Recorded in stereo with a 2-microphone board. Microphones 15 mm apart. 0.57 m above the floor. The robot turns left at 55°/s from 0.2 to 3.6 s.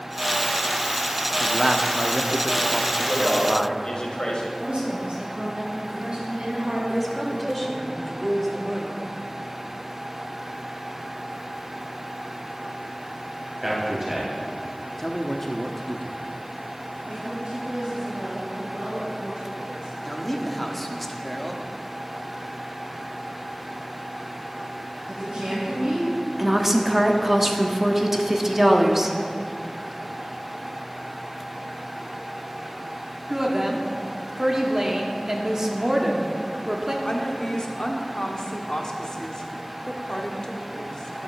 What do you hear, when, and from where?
1.4 s a man speaking: 25° right (ahead or behind), 0.7 m; by 3.9 s 15° left (ahead or behind), 0.7 m
3.0 s a man speaking: 145° left, 2.5 m; by 4.5 s 115° left, 2.5 m
4.6 s a woman speaking: 70° right (ahead or behind), 5 m
6.9 s a woman speaking: 5° left (ahead or behind), 2 m
13.6 s a man speaking: 20° right (ahead or behind), 4 m
15.0 s a man speaking: 15° left (ahead or behind), 0.8 m
17.1 s a woman speaking: 65° right (ahead or behind), 4.5 m
20.1 s a man speaking: 10° left (ahead or behind), 1.1 m
25.1 s a woman speaking: 65° right (ahead or behind), 4 m
26.4 s a woman speaking: 20° right (ahead or behind), 0.9 m
33.3 s a woman speaking: 30° right (ahead or behind), 1.1 m
37.0 s a woman speaking: 40° left (ahead or behind), 1.4 m